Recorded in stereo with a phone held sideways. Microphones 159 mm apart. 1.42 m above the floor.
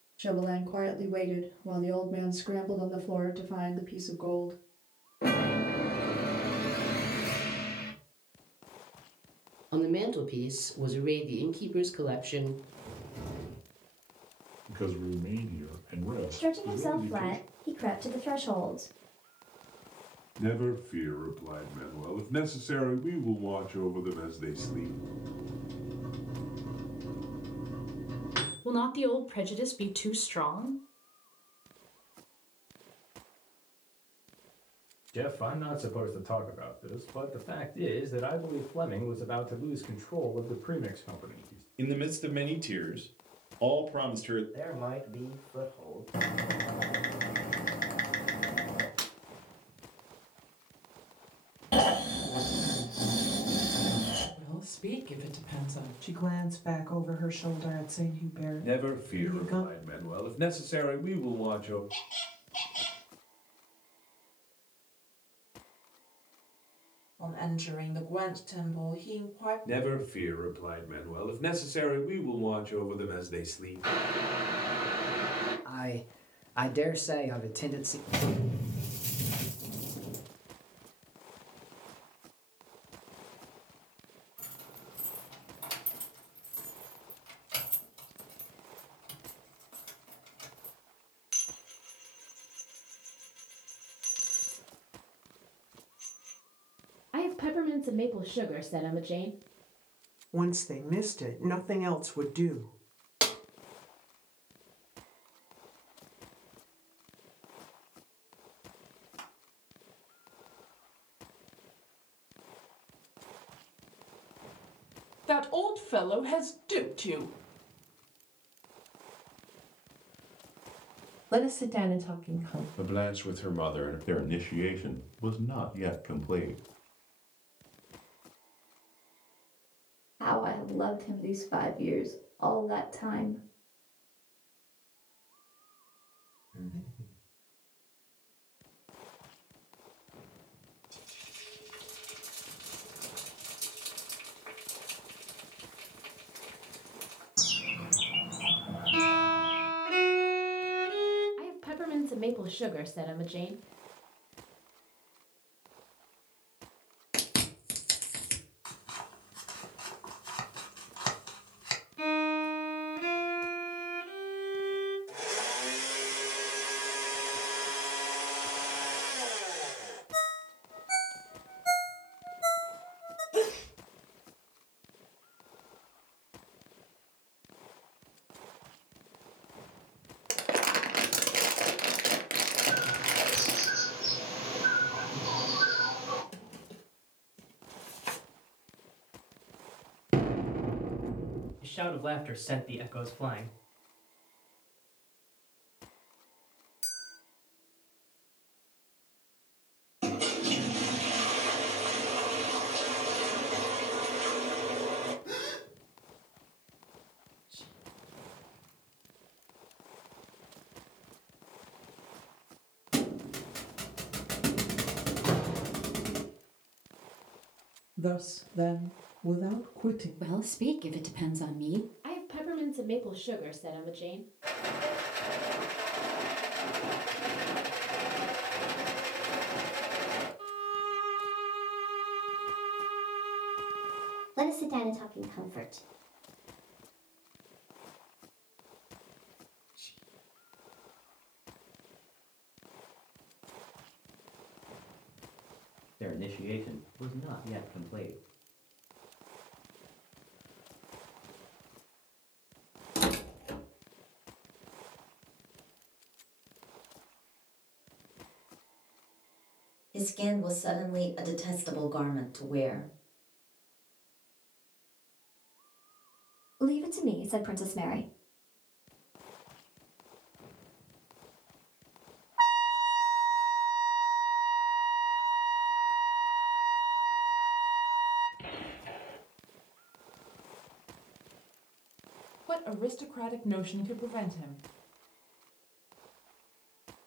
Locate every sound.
0.2 s a woman speaking: 70° right (ahead or behind), 1.1 m; by 4.6 s 5° right (ahead or behind), 1.8 m
5.2 s a chime: 85° left, 0.8 m
9.7 s a woman speaking: 70° right (ahead or behind), 0.7 m
12.8 s a cupboard door: 10° right (ahead or behind), 1.6 m
14.7 s a man speaking: 20° right (ahead or behind), 1.2 m
16.4 s a woman speaking: 5° left (ahead or behind), 0.9 m
20.4 s a man speaking: 10° left (ahead or behind), 1.8 m
24.6 s a microwave: 15° right (ahead or behind), 1.7 m
28.6 s a woman speaking: 40° left (ahead or behind), 0.6 m
35.1 s a man speaking: 30° left (ahead or behind), 0.8 m
41.8 s a man speaking: 60° right (ahead or behind), 0.8 m
44.5 s a man speaking: 10° left (ahead or behind), 1.7 m
46.1 s typing on a keyboard: 60° left (ahead or behind), 0.6 m
49.0 s breaking glass: 25° right (ahead or behind), 2.5 m
51.7 s snoring: 50° left (ahead or behind), 1.2 m
54.4 s a woman speaking: 60° left (ahead or behind), 1.2 m
56.0 s a woman speaking: 25° left (ahead or behind), 1.5 m
58.6 s a man speaking: 65° left (ahead or behind), 1.2 m
61.9 s a squeak: 55° left (ahead or behind), 0.7 m
67.2 s a woman speaking: 70° left (ahead or behind), 1.3 m
69.7 s a man speaking: 65° left (ahead or behind), 1.0 m
73.8 s boiling: 20° right (ahead or behind), 2.5 m
75.7 s a man speaking: 15° left (ahead or behind), 0.6 m
78.1 s an explosion: 45° left (ahead or behind), 1.0 m
84.4 s keys jangling: 30° right (ahead or behind), 1.8 m
91.3 s dishes clattering: centre (ahead or behind), 1.1 m
97.1 s a woman speaking: 50° right (ahead or behind), 0.6 m
100.3 s a woman speaking: 15° right (ahead or behind), 0.7 m
103.2 s a snare drum: 5° right (ahead or behind), 1.5 m
109.2 s crushing: 45° left (ahead or behind), 1.5 m
115.3 s a woman speaking: 40° left (ahead or behind), 0.7 m
121.3 s a woman speaking: 15° right (ahead or behind), 0.6 m
122.8 s a man speaking: 35° left (ahead or behind), 0.8 m
124.1 s a man speaking: 60° left (ahead or behind), 0.7 m
130.2 s a woman speaking: 75° left (ahead or behind), 1.4 m
136.5 s breathing: 20° right (ahead or behind), 2.5 m
140.9 s frying: 20° right (ahead or behind), 1.7 m
147.4 s a bird: 5° left (ahead or behind), 1.1 m
148.9 s a violin: 70° right (ahead or behind), 1.3 m
151.4 s a woman speaking: 5° right (ahead or behind), 0.8 m
157.1 s chewing: 70° left (ahead or behind), 0.8 m
158.7 s scissors: 30° left (ahead or behind), 0.7 m
162.0 s a violin: 40° left (ahead or behind), 2.5 m
165.1 s a blender: 15° right (ahead or behind), 1.4 m
170.1 s a ringtone: 35° left (ahead or behind), 1.6 m
173.3 s a sneeze: 50° left (ahead or behind), 0.8 m
180.3 s crumpling: 60° right (ahead or behind), 0.5 m
182.7 s a bird: 40° right (ahead or behind), 1.0 m
186.3 s a drawer: 45° left (ahead or behind), 0.7 m
190.1 s an explosion: 60° right (ahead or behind), 0.7 m
191.6 s a man speaking: 5° left (ahead or behind), 1.9 m
196.8 s a bell: 40° left (ahead or behind), 0.6 m
200.0 s a toilet flushing: 45° right (ahead or behind), 0.6 m
205.2 s a gasp: 60° left (ahead or behind), 1.2 m
207.5 s whispering: 30° right (ahead or behind), 0.8 m
212.9 s a thud: centre (ahead or behind), 0.8 m
215.2 s a door slam: 5° left (ahead or behind), 0.8 m
218.0 s a woman speaking: 60° right (ahead or behind), 0.8 m
220.2 s a woman speaking: 55° right (ahead or behind), 0.7 m
222.0 s a woman speaking: 45° right (ahead or behind), 1.0 m
224.4 s a rattle: 10° right (ahead or behind), 1.5 m
230.4 s a violin: 40° right (ahead or behind), 0.5 m
234.4 s a woman speaking: 30° right (ahead or behind), 2.0 m
239.8 s whispering: 75° left (ahead or behind), 0.6 m
246.0 s a man speaking: 60° left (ahead or behind), 0.8 m
252.9 s tearing paper: 70° left (ahead or behind), 0.9 m
259.9 s a woman speaking: 35° left (ahead or behind), 1.9 m
266.6 s a woman speaking: 30° left (ahead or behind), 1.4 m
272.4 s a trumpet: 25° right (ahead or behind), 0.5 m
278.4 s a gunshot: 60° left (ahead or behind), 0.6 m
282.5 s a woman speaking: 35° left (ahead or behind), 0.8 m